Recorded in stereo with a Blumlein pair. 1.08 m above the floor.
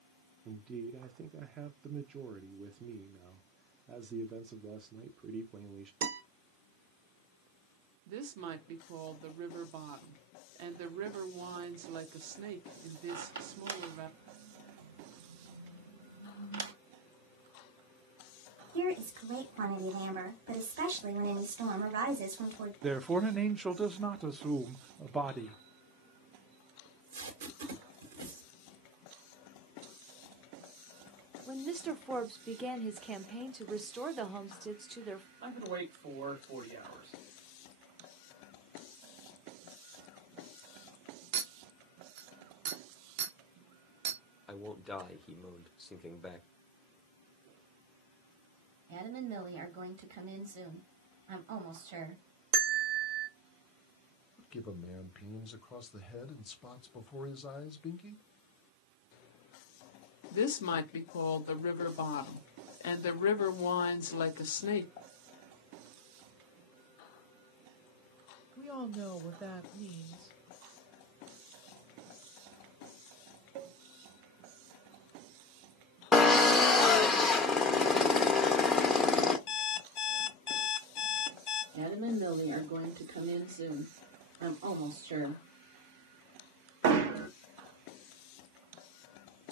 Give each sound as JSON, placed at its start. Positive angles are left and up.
{"t": 0.5, "sound": "a man speaking", "azimuth_deg": -25, "distance_m": 0.6}
{"t": 6.0, "sound": "a guitar", "azimuth_deg": -55, "distance_m": 1.1}
{"t": 8.1, "sound": "a woman speaking", "azimuth_deg": -50, "distance_m": 0.6}
{"t": 13.1, "sound": "a squeak", "azimuth_deg": -65, "distance_m": 0.7}
{"t": 18.7, "sound": "a woman speaking", "azimuth_deg": -55, "distance_m": 1.3}
{"t": 22.8, "sound": "a man speaking", "azimuth_deg": -15, "distance_m": 0.5}
{"t": 26.9, "sound": "tape being pulled", "azimuth_deg": -60, "distance_m": 1.1}
{"t": 31.5, "sound": "a woman speaking", "azimuth_deg": -20, "distance_m": 0.6}
{"t": 35.4, "sound": "a man speaking", "azimuth_deg": -55, "distance_m": 1.2}
{"t": 41.3, "sound": "a clink", "azimuth_deg": -50, "distance_m": 0.7}
{"t": 44.5, "sound": "a man speaking", "azimuth_deg": 10, "distance_m": 0.6}
{"t": 48.9, "sound": "a woman speaking", "azimuth_deg": -55, "distance_m": 1.3}
{"t": 52.5, "sound": "a bell", "azimuth_deg": -30, "distance_m": 0.6}
{"t": 54.4, "sound": "a man speaking", "azimuth_deg": 25, "distance_m": 0.8}
{"t": 60.3, "sound": "a woman speaking", "azimuth_deg": 60, "distance_m": 0.5}
{"t": 65.0, "sound": "a pop", "azimuth_deg": 45, "distance_m": 0.9}
{"t": 68.6, "sound": "a woman speaking", "azimuth_deg": -15, "distance_m": 0.8}
{"t": 73.5, "sound": "a cowbell", "azimuth_deg": -30, "distance_m": 0.9}
{"t": 76.1, "sound": "a drill", "azimuth_deg": 15, "distance_m": 0.6}
{"t": 79.5, "sound": "an alarm clock", "azimuth_deg": 30, "distance_m": 0.6}
{"t": 81.7, "sound": "a woman speaking", "azimuth_deg": -65, "distance_m": 1.0}
{"t": 86.8, "sound": "hammering", "azimuth_deg": -55, "distance_m": 0.6}